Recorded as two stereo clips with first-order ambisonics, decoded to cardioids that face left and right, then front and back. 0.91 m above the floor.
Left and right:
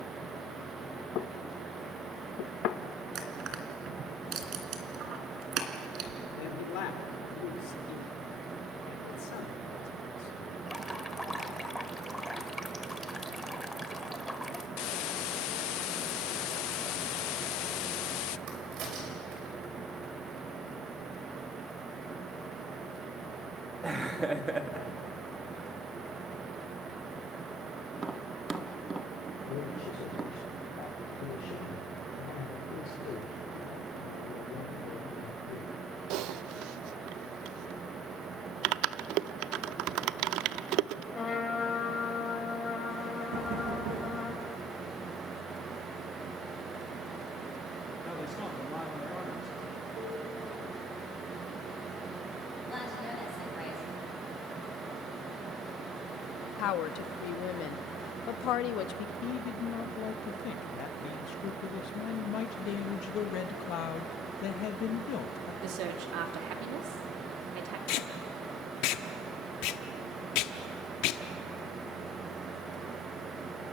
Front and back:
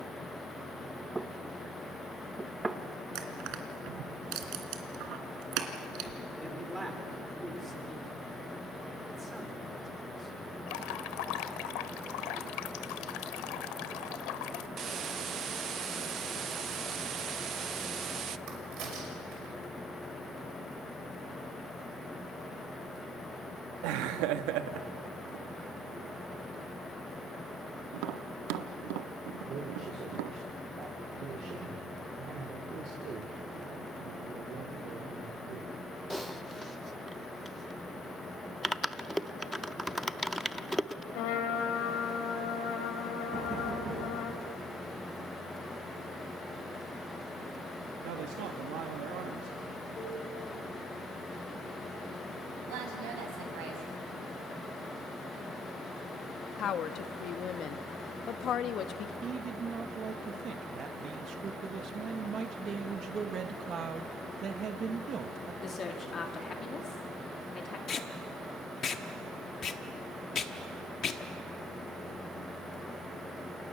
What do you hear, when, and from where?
1.1 s knocking: 105° left, 0.9 m
3.1 s crushing: 140° right, 2.5 m
6.3 s a man speaking: 95° left, 3.5 m
10.7 s dripping: straight ahead, 1.3 m
14.8 s a hiss: 120° left, 0.5 m
18.5 s a crack: 135° right, 5.5 m
23.8 s laughter: 170° right, 1.5 m
27.9 s tapping: 165° right, 1.0 m
29.4 s a man speaking: 125° left, 2.5 m
36.1 s typing on a keyboard: 90° right, 0.5 m
41.1 s a trumpet: 20° left, 3.5 m
43.3 s knocking: 110° right, 8.5 m
48.0 s a man speaking: straight behind, 1.6 m
50.0 s a cowbell: 60° right, 7.5 m
52.7 s a woman speaking: straight behind, 6 m
56.6 s a woman speaking: 55° left, 0.9 m
59.2 s a man speaking: 120° left, 1.1 m
65.6 s a woman speaking: 65° right, 2 m
67.9 s tape being pulled: 60° left, 1.0 m